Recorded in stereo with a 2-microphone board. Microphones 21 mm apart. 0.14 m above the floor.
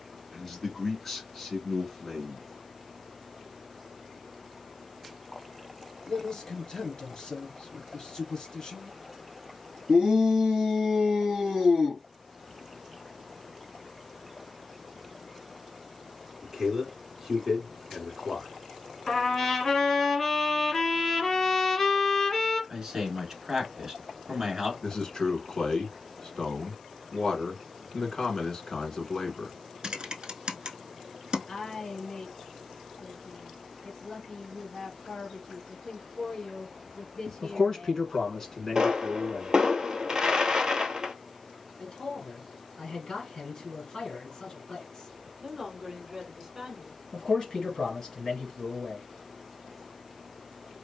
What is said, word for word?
as the Greeks signal flame. Let us content ourselves with this superstition. Ooh! Caleb, Cupid, and the clock. I say much practice for my house. This is true of clay, stone, water, and the commonest kinds of labor. I make It's lucky you have barbecue to think for you with this. Of course, Peter promised to make it go away. I told her I had got him to a fire in such a place. No longer in dread of the Spaniard. Of course, Peter promised, and then he flew away.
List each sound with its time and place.
0.3 s a man speaking: 20° left (ahead or behind), 1.5 m
6.1 s a man speaking: 35° left (ahead or behind), 1.7 m
9.9 s a shout: 30° right (ahead or behind), 2 m
16.4 s a man speaking: 10° right (ahead or behind), 1.5 m
19.1 s a trumpet: 20° left (ahead or behind), 1.8 m
22.7 s a man speaking: 20° right (ahead or behind), 1.3 m
24.8 s a man speaking: 35° left (ahead or behind), 1.2 m
29.8 s typing on a keyboard: 50° right (ahead or behind), 0.5 m
31.5 s a woman speaking: 30° left (ahead or behind), 1.2 m
37.4 s a man speaking: 25° left (ahead or behind), 1.1 m
38.8 s a pop: 50° right (ahead or behind), 0.8 m
41.8 s a man speaking: 30° left (ahead or behind), 2 m
45.4 s a woman speaking: 20° right (ahead or behind), 1.1 m
47.1 s a man speaking: 25° left (ahead or behind), 2 m